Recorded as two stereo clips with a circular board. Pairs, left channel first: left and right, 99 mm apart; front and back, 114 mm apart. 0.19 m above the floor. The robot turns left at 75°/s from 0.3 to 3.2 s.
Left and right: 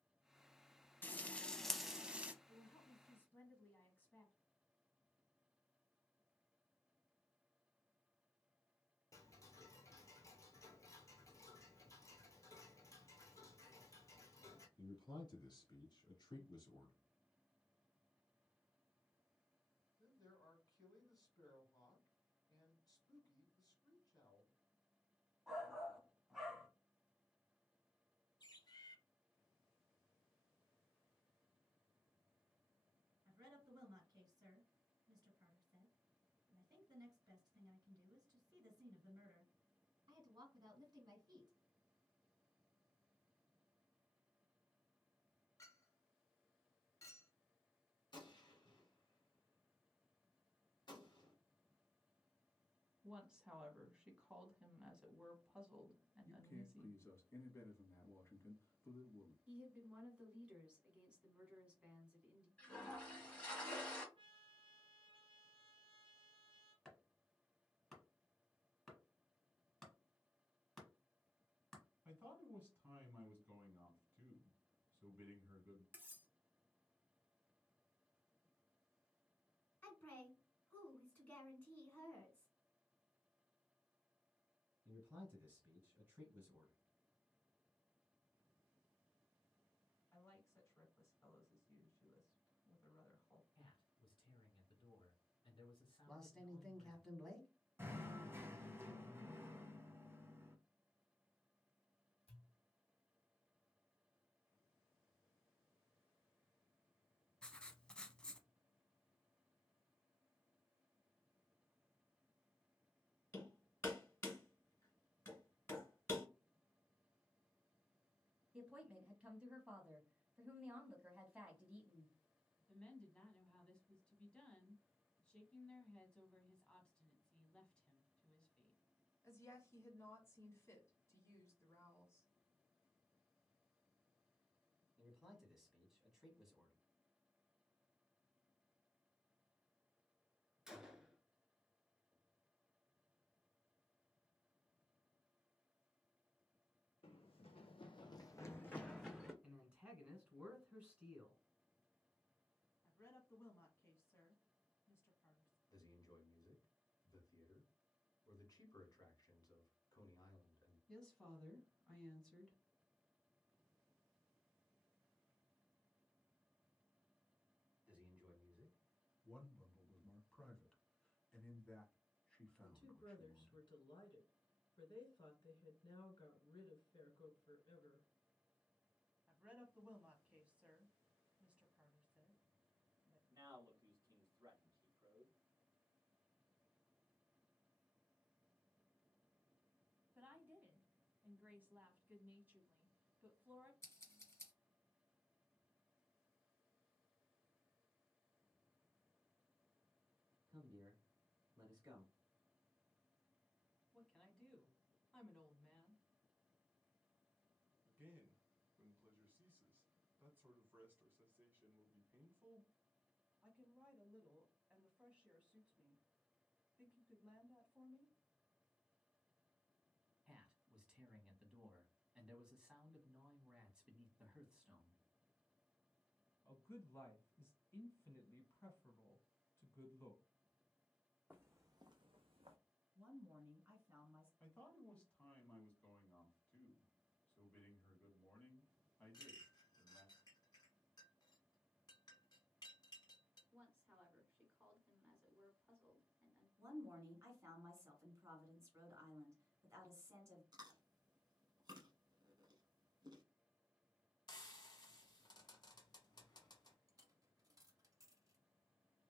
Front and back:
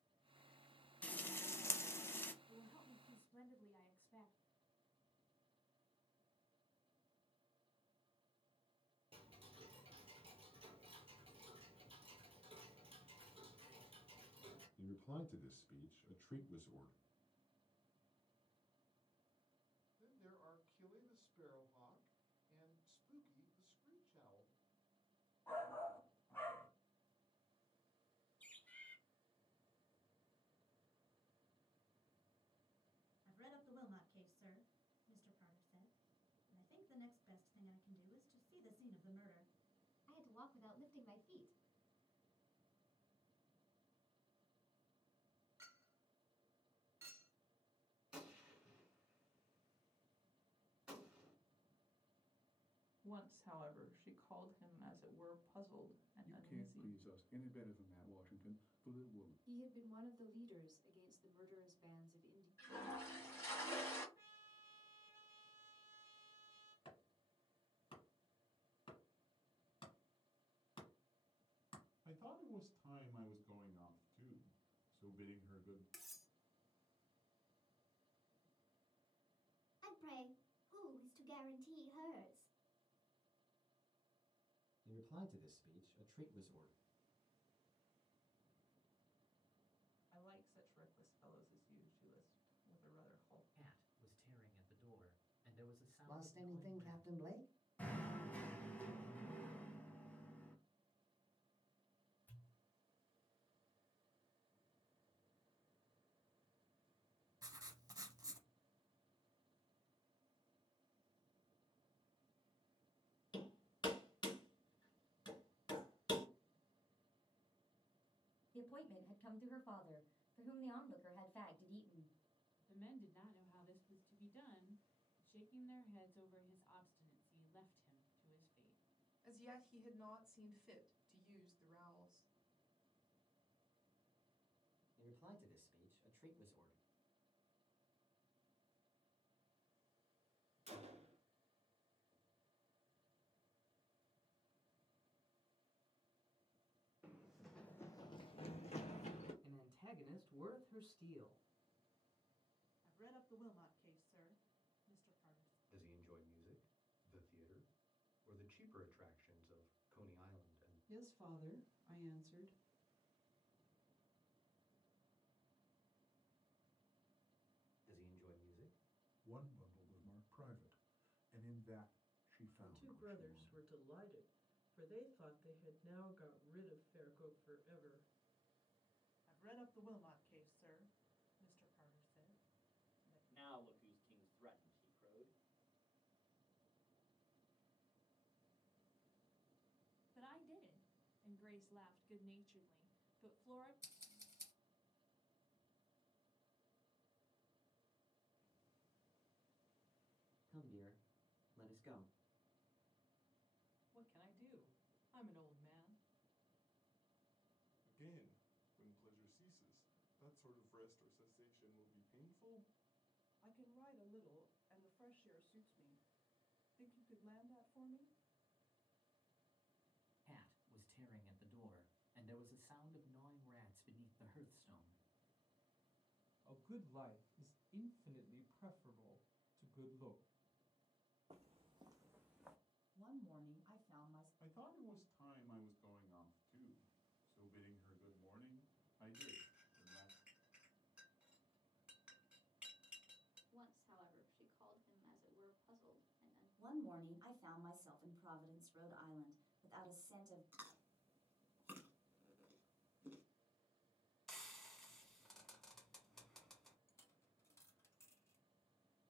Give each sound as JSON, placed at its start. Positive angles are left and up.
{"t": 1.0, "sound": "frying", "azimuth_deg": 55, "distance_m": 0.5}
{"t": 2.5, "sound": "a woman speaking", "azimuth_deg": 105, "distance_m": 1.2}
{"t": 9.1, "sound": "ticking", "azimuth_deg": 145, "distance_m": 0.8}
{"t": 14.8, "sound": "a man speaking", "azimuth_deg": 70, "distance_m": 1.8}
{"t": 20.0, "sound": "a man speaking", "azimuth_deg": 100, "distance_m": 2.0}
{"t": 25.5, "sound": "a shout", "azimuth_deg": -15, "distance_m": 1.0}
{"t": 28.4, "sound": "a bird", "azimuth_deg": 70, "distance_m": 0.5}
{"t": 33.2, "sound": "a woman speaking", "azimuth_deg": -130, "distance_m": 1.5}
{"t": 40.1, "sound": "a woman speaking", "azimuth_deg": -75, "distance_m": 2.0}
{"t": 45.6, "sound": "a clink", "azimuth_deg": 125, "distance_m": 0.9}
{"t": 48.1, "sound": "a gunshot", "azimuth_deg": 100, "distance_m": 1.6}
{"t": 53.0, "sound": "a woman speaking", "azimuth_deg": -155, "distance_m": 1.0}
{"t": 56.3, "sound": "a man speaking", "azimuth_deg": 60, "distance_m": 1.1}
{"t": 59.5, "sound": "a woman speaking", "azimuth_deg": -160, "distance_m": 1.4}
{"t": 62.6, "sound": "a toilet flushing", "azimuth_deg": 35, "distance_m": 1.8}
{"t": 64.2, "sound": "a trumpet", "azimuth_deg": -115, "distance_m": 1.2}
{"t": 66.8, "sound": "chopping", "azimuth_deg": 5, "distance_m": 1.4}
{"t": 72.0, "sound": "a man speaking", "azimuth_deg": -155, "distance_m": 2.0}
{"t": 75.9, "sound": "cutlery clinking", "azimuth_deg": -90, "distance_m": 0.6}
{"t": 79.8, "sound": "a woman speaking", "azimuth_deg": 25, "distance_m": 2.0}
{"t": 84.8, "sound": "a man speaking", "azimuth_deg": -155, "distance_m": 2.0}
{"t": 90.1, "sound": "a woman speaking", "azimuth_deg": 50, "distance_m": 1.9}
{"t": 93.5, "sound": "a man speaking", "azimuth_deg": 100, "distance_m": 1.7}
{"t": 96.1, "sound": "a man speaking", "azimuth_deg": 175, "distance_m": 1.4}
{"t": 97.8, "sound": "knocking", "azimuth_deg": -60, "distance_m": 0.7}
{"t": 102.3, "sound": "a pop", "azimuth_deg": 75, "distance_m": 1.2}
{"t": 107.4, "sound": "writing", "azimuth_deg": 165, "distance_m": 0.5}
{"t": 113.3, "sound": "hammering", "azimuth_deg": 35, "distance_m": 1.8}
{"t": 118.5, "sound": "a woman speaking", "azimuth_deg": -35, "distance_m": 1.0}
{"t": 122.6, "sound": "a woman speaking", "azimuth_deg": 30, "distance_m": 1.0}
{"t": 129.2, "sound": "a woman speaking", "azimuth_deg": 100, "distance_m": 1.3}
{"t": 135.0, "sound": "a man speaking", "azimuth_deg": -165, "distance_m": 1.3}
{"t": 140.7, "sound": "a gunshot", "azimuth_deg": -175, "distance_m": 0.6}
{"t": 147.0, "sound": "running footsteps", "azimuth_deg": 105, "distance_m": 0.7}
{"t": 149.4, "sound": "a man speaking", "azimuth_deg": -160, "distance_m": 1.8}
{"t": 152.8, "sound": "a woman speaking", "azimuth_deg": 45, "distance_m": 1.2}
{"t": 155.7, "sound": "a man speaking", "azimuth_deg": 105, "distance_m": 1.5}
{"t": 160.9, "sound": "a woman speaking", "azimuth_deg": 165, "distance_m": 1.6}
{"t": 167.9, "sound": "a man speaking", "azimuth_deg": -30, "distance_m": 1.3}
{"t": 169.2, "sound": "a man speaking", "azimuth_deg": 155, "distance_m": 1.0}
{"t": 172.6, "sound": "a woman speaking", "azimuth_deg": 100, "distance_m": 1.7}
{"t": 179.3, "sound": "a woman speaking", "azimuth_deg": -40, "distance_m": 1.0}
{"t": 183.3, "sound": "a man speaking", "azimuth_deg": -70, "distance_m": 1.2}
{"t": 190.2, "sound": "a woman speaking", "azimuth_deg": -85, "distance_m": 1.0}
{"t": 193.8, "sound": "scissors", "azimuth_deg": 130, "distance_m": 1.4}
{"t": 200.5, "sound": "a man speaking", "azimuth_deg": -115, "distance_m": 1.5}
{"t": 203.9, "sound": "a woman speaking", "azimuth_deg": 160, "distance_m": 1.1}
{"t": 207.8, "sound": "a man speaking", "azimuth_deg": -45, "distance_m": 1.4}
{"t": 213.4, "sound": "a woman speaking", "azimuth_deg": -35, "distance_m": 1.2}
{"t": 220.3, "sound": "a man speaking", "azimuth_deg": -155, "distance_m": 1.0}
{"t": 226.4, "sound": "a man speaking", "azimuth_deg": 135, "distance_m": 1.4}
{"t": 231.3, "sound": "footsteps", "azimuth_deg": -160, "distance_m": 0.8}
{"t": 232.9, "sound": "a woman speaking", "azimuth_deg": -155, "distance_m": 2.0}
{"t": 234.4, "sound": "a man speaking", "azimuth_deg": 30, "distance_m": 1.3}
{"t": 239.1, "sound": "a clink", "azimuth_deg": 105, "distance_m": 1.2}
{"t": 243.5, "sound": "a woman speaking", "azimuth_deg": -150, "distance_m": 1.5}
{"t": 246.6, "sound": "a woman speaking", "azimuth_deg": -140, "distance_m": 1.6}
{"t": 250.5, "sound": "chewing", "azimuth_deg": -110, "distance_m": 0.8}
{"t": 254.3, "sound": "frying", "azimuth_deg": 85, "distance_m": 0.8}
{"t": 256.9, "sound": "a dropped coin", "azimuth_deg": -55, "distance_m": 0.8}